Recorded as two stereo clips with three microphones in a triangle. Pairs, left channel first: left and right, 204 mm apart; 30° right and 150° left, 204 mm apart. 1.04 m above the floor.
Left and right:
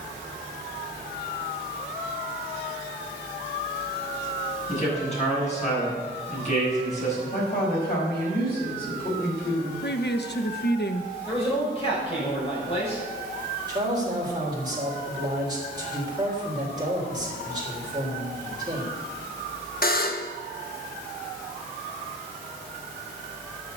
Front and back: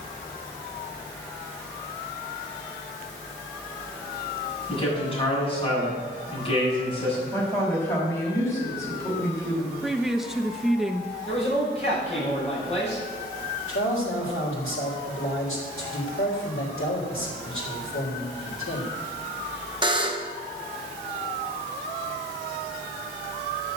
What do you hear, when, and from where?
4.7 s a man speaking: 35° left, 6.5 m
7.3 s a woman speaking: 45° left, 5 m
9.8 s a woman speaking: 60° left, 0.9 m
11.2 s a man speaking: 30° left, 6 m
13.7 s a man speaking: 20° right, 4 m
19.8 s a buzzer: 95° left, 0.8 m